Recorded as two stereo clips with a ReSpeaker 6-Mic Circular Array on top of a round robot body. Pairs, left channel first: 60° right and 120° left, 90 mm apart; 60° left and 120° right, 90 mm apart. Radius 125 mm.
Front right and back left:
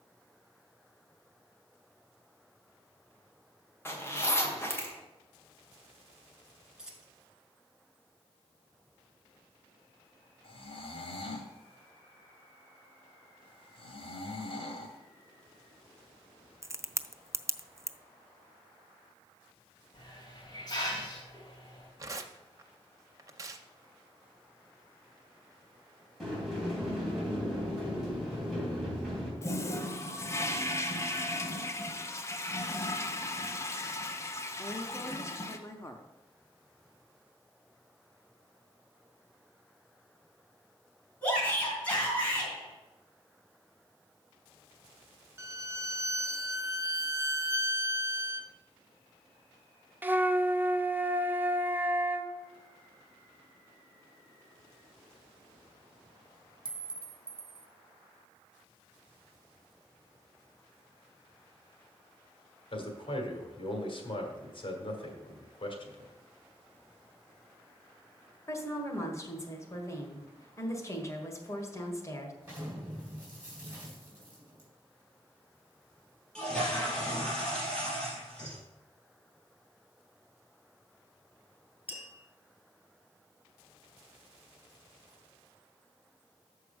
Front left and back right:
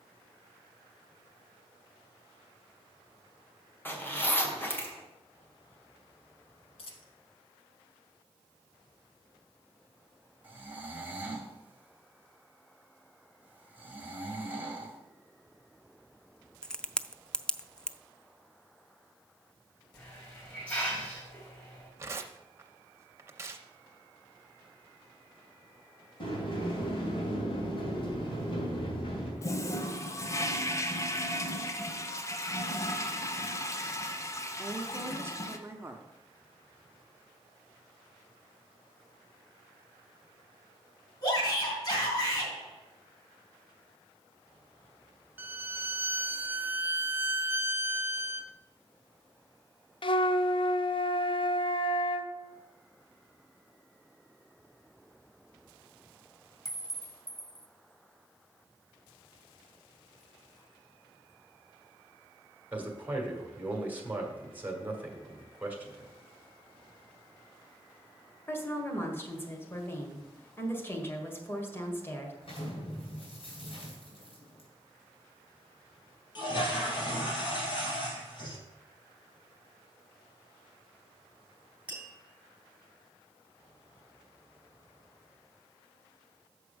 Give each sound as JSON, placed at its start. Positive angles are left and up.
{"t": 3.9, "sound": "a zipper", "azimuth_deg": -5, "distance_m": 1.8}
{"t": 6.8, "sound": "a dropped coin", "azimuth_deg": 35, "distance_m": 1.0}
{"t": 10.4, "sound": "snoring", "azimuth_deg": -50, "distance_m": 1.8}
{"t": 16.6, "sound": "a crack", "azimuth_deg": 135, "distance_m": 0.5}
{"t": 19.9, "sound": "a hiss", "azimuth_deg": -15, "distance_m": 3.5}
{"t": 22.0, "sound": "tearing paper", "azimuth_deg": 175, "distance_m": 0.5}
{"t": 26.2, "sound": "a sliding door", "azimuth_deg": 30, "distance_m": 3.0}
{"t": 29.4, "sound": "a toilet flushing", "azimuth_deg": 0, "distance_m": 0.6}
{"t": 34.6, "sound": "a woman speaking", "azimuth_deg": -80, "distance_m": 0.9}
{"t": 41.2, "sound": "a shout", "azimuth_deg": 15, "distance_m": 4.0}
{"t": 45.4, "sound": "a violin", "azimuth_deg": 175, "distance_m": 0.7}
{"t": 50.0, "sound": "a flute", "azimuth_deg": 50, "distance_m": 0.6}
{"t": 56.6, "sound": "a clink", "azimuth_deg": 145, "distance_m": 0.6}
{"t": 62.7, "sound": "a man speaking", "azimuth_deg": -50, "distance_m": 2.0}
{"t": 68.5, "sound": "a woman speaking", "azimuth_deg": -5, "distance_m": 1.8}
{"t": 72.4, "sound": "an explosion", "azimuth_deg": 50, "distance_m": 4.0}
{"t": 76.3, "sound": "a toilet flushing", "azimuth_deg": 20, "distance_m": 3.5}
{"t": 81.9, "sound": "tapping", "azimuth_deg": -45, "distance_m": 3.5}